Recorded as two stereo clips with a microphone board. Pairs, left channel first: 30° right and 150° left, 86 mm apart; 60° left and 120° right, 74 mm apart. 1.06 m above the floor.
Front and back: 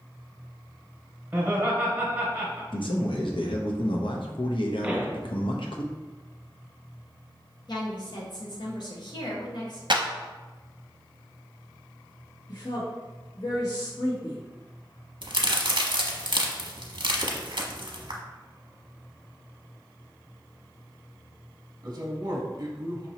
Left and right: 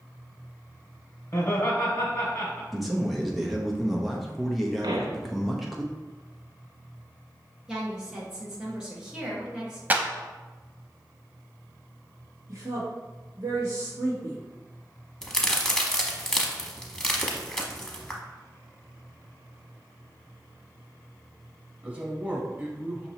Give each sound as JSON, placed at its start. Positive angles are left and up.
{"t": 1.3, "sound": "laughter", "azimuth_deg": 85, "distance_m": 1.0}
{"t": 2.7, "sound": "a man speaking", "azimuth_deg": -30, "distance_m": 0.7}
{"t": 4.8, "sound": "a pop", "azimuth_deg": -130, "distance_m": 0.7}
{"t": 7.7, "sound": "a woman speaking", "azimuth_deg": -40, "distance_m": 1.2}
{"t": 9.9, "sound": "a clap", "azimuth_deg": 175, "distance_m": 0.6}
{"t": 12.5, "sound": "a woman speaking", "azimuth_deg": -65, "distance_m": 1.1}
{"t": 15.2, "sound": "a crack", "azimuth_deg": 140, "distance_m": 0.8}
{"t": 21.8, "sound": "a man speaking", "azimuth_deg": 170, "distance_m": 0.8}